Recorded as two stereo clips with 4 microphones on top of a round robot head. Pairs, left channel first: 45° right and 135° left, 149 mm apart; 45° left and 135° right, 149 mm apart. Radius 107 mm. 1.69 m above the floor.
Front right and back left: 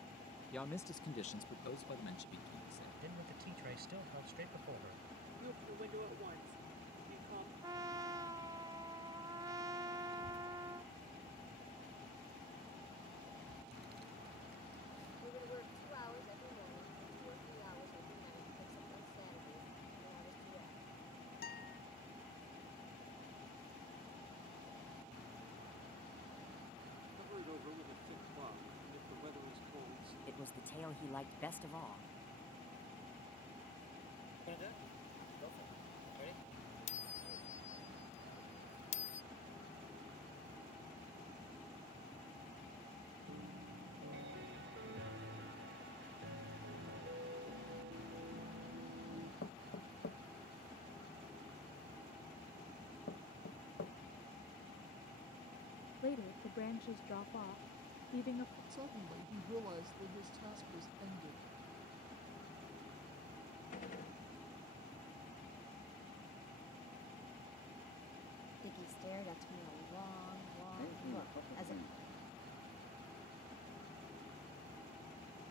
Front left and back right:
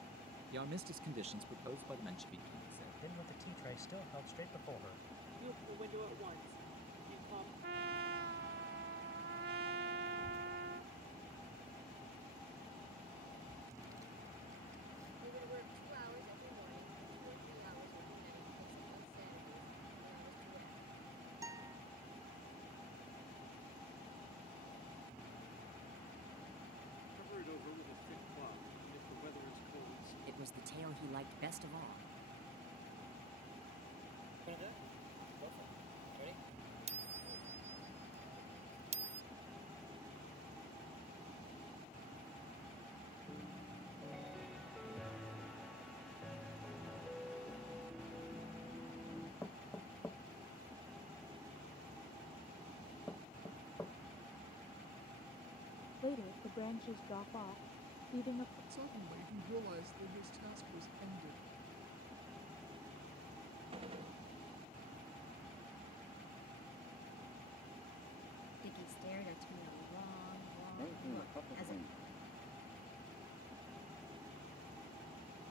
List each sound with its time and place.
0.5 s a man speaking: 130° right; by 2.9 s 30° right
3.0 s a man speaking: 115° left
5.4 s a woman speaking: 175° left
7.6 s a trumpet: 155° right
10.1 s a child speaking: 150° left
15.2 s a woman speaking: 110° right
21.4 s a guitar: 65° right
27.2 s a man speaking: 80° left
30.3 s a man speaking: 120° right
34.5 s a bicycle bell: 90° right
43.3 s a piano: 135° left
49.4 s knocking: 35° right
56.0 s a woman speaking: 20° right
58.7 s a woman speaking: 160° right
63.7 s a gunshot: 80° right
68.6 s a woman speaking: 25° left
70.7 s a man speaking: 25° right